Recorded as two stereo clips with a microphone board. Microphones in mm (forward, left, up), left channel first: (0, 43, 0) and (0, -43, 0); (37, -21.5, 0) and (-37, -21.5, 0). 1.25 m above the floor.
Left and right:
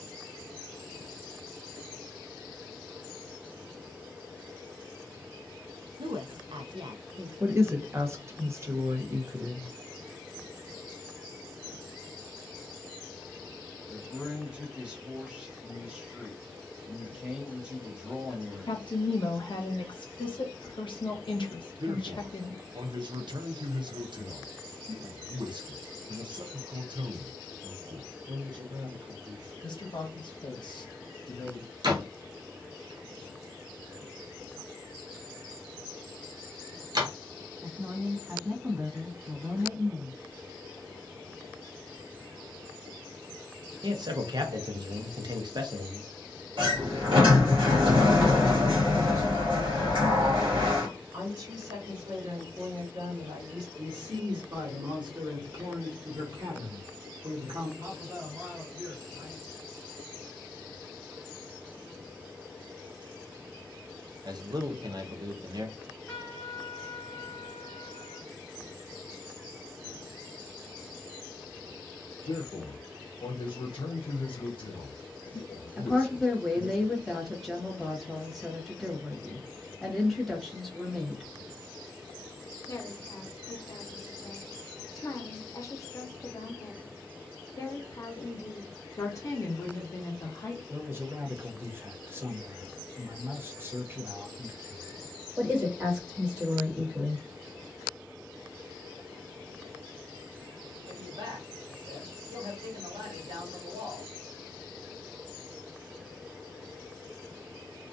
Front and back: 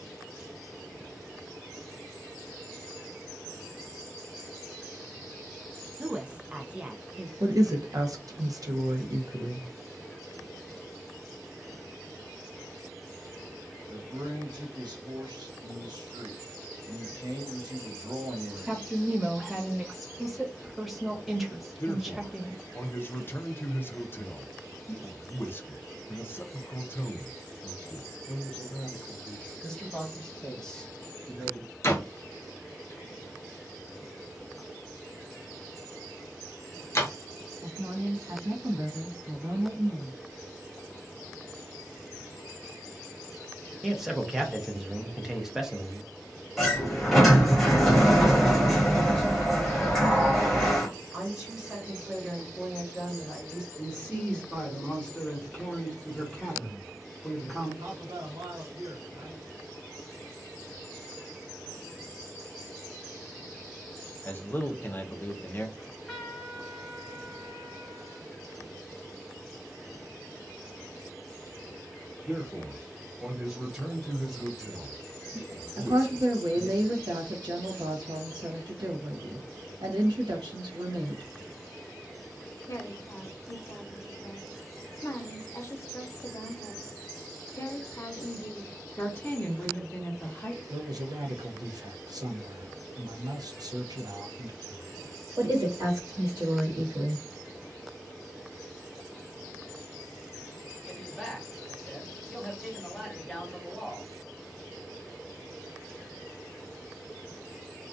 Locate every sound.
6.0 s a woman speaking: 105° right, 0.5 m
7.4 s a woman speaking: 145° right, 0.7 m
13.9 s a man speaking: 165° right, 1.1 m
18.7 s a woman speaking: 90° left, 0.7 m
21.8 s a man speaking: 60° right, 0.6 m
28.3 s a man speaking: 70° right, 0.8 m
29.6 s a man speaking: 75° left, 0.8 m
31.8 s a door slam: 55° right, 0.7 m
37.6 s a woman speaking: 145° right, 1.4 m
43.8 s a man speaking: 95° right, 0.7 m
46.6 s a sliding door: 90° right, 1.2 m
51.1 s a woman speaking: 100° right, 1.1 m
53.8 s a man speaking: 70° right, 1.1 m
57.8 s a man speaking: 150° right, 1.3 m
64.2 s a man speaking: 60° right, 0.6 m
65.8 s a trumpet: 80° left, 1.1 m
72.2 s a man speaking: 110° left, 0.6 m
75.8 s a woman speaking: straight behind, 1.0 m
82.7 s a woman speaking: 45° left, 0.7 m
89.0 s a woman speaking: 50° left, 0.6 m
90.7 s a man speaking: 150° right, 0.6 m
95.4 s a woman speaking: 145° right, 1.2 m
100.8 s a man speaking: 85° right, 1.2 m